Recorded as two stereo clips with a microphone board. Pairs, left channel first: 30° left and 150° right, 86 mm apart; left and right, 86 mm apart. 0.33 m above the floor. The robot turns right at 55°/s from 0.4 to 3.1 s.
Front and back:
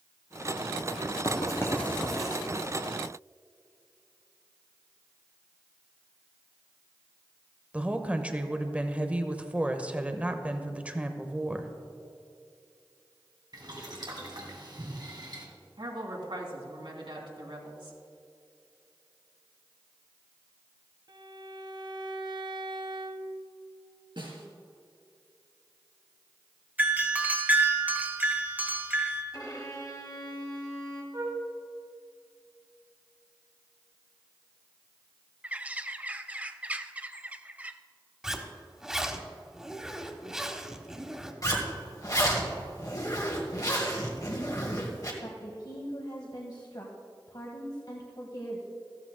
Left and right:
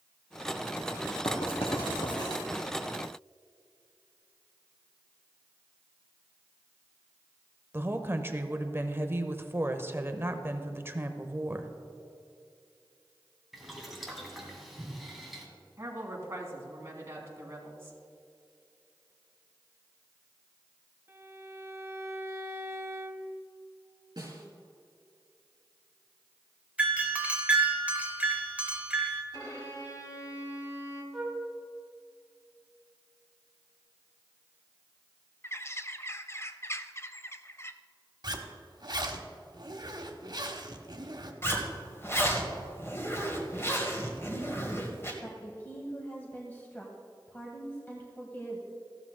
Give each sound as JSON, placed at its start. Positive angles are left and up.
{"t": 1.2, "sound": "writing", "azimuth_deg": 70, "distance_m": 3.0}
{"t": 7.7, "sound": "a woman speaking", "azimuth_deg": -95, "distance_m": 0.9}
{"t": 13.5, "sound": "boiling", "azimuth_deg": 180, "distance_m": 2.0}
{"t": 15.8, "sound": "a woman speaking", "azimuth_deg": -145, "distance_m": 2.5}
{"t": 21.1, "sound": "a violin", "azimuth_deg": -145, "distance_m": 1.0}
{"t": 24.2, "sound": "a snare drum", "azimuth_deg": -130, "distance_m": 3.5}
{"t": 26.8, "sound": "a doorbell", "azimuth_deg": -135, "distance_m": 1.4}
{"t": 29.3, "sound": "a violin", "azimuth_deg": 60, "distance_m": 2.0}
{"t": 31.1, "sound": "a flute", "azimuth_deg": 180, "distance_m": 2.5}
{"t": 35.4, "sound": "a bird", "azimuth_deg": 140, "distance_m": 0.5}
{"t": 38.2, "sound": "a zipper", "azimuth_deg": -65, "distance_m": 1.2}
{"t": 41.4, "sound": "a zipper", "azimuth_deg": 45, "distance_m": 2.0}
{"t": 45.2, "sound": "a woman speaking", "azimuth_deg": 25, "distance_m": 1.5}